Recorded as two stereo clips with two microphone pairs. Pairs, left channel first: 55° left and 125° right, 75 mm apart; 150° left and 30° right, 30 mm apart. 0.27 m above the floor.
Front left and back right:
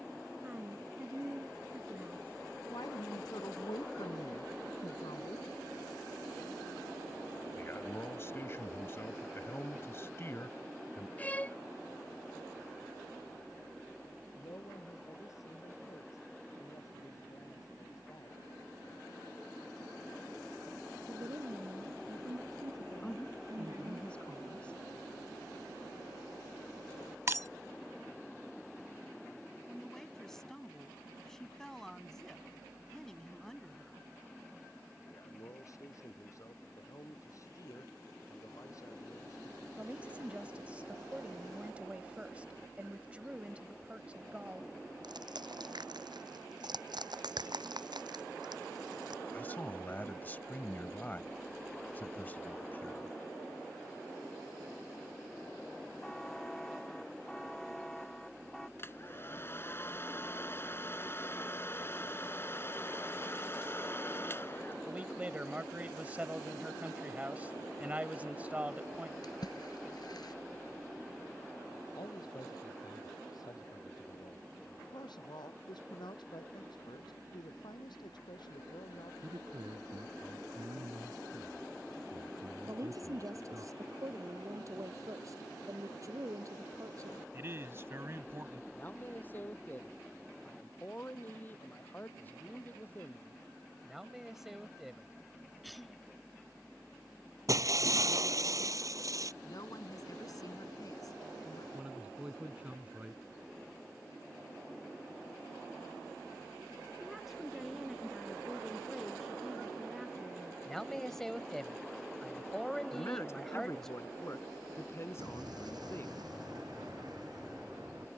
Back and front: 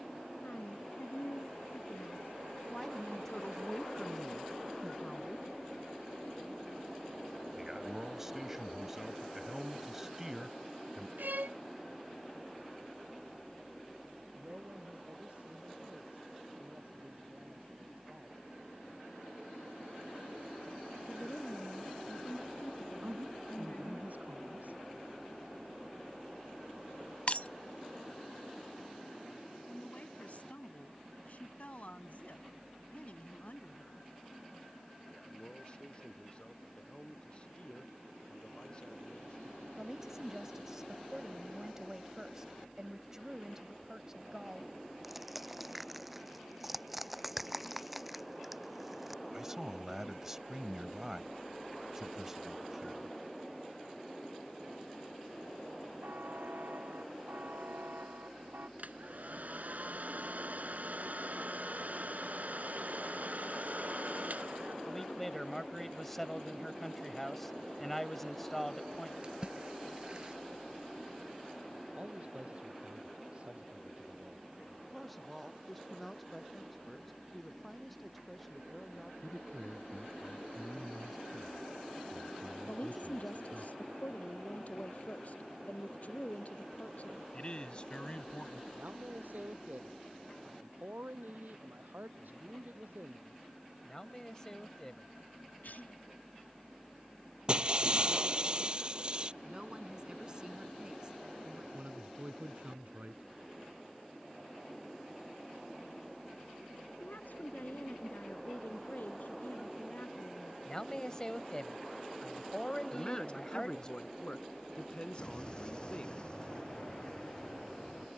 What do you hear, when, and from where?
0.4 s a woman speaking: 170° left
2.7 s a woman speaking: 75° left
7.6 s a man speaking: 40° left
11.2 s a violin: 15° right
14.3 s a woman speaking: 15° left
21.1 s a woman speaking: 160° right
23.0 s a woman speaking: 20° right
27.3 s breaking glass: 170° right
29.7 s a woman speaking: 135° left
35.0 s a man speaking: 95° left
39.8 s a woman speaking: 80° right
45.0 s crushing: 110° right
49.2 s a man speaking: 30° left
56.0 s a buzzer: 30° right
58.8 s a hair dryer: straight ahead
64.9 s a man speaking: 135° right
69.2 s a splash: 35° left
72.0 s a man speaking: 25° left
74.8 s a man speaking: 65° left
79.2 s a man speaking: 115° right
82.7 s a woman speaking: 170° right
87.3 s a man speaking: 165° right
88.7 s a man speaking: 10° right
93.8 s a man speaking: 160° left
95.6 s a cough: 145° left
97.5 s breaking glass: 85° right
99.4 s a woman speaking: 30° left
101.7 s a man speaking: 55° right
107.0 s a woman speaking: 150° left
110.7 s a man speaking: 130° left
112.9 s a man speaking: 100° left
115.2 s an explosion: 145° right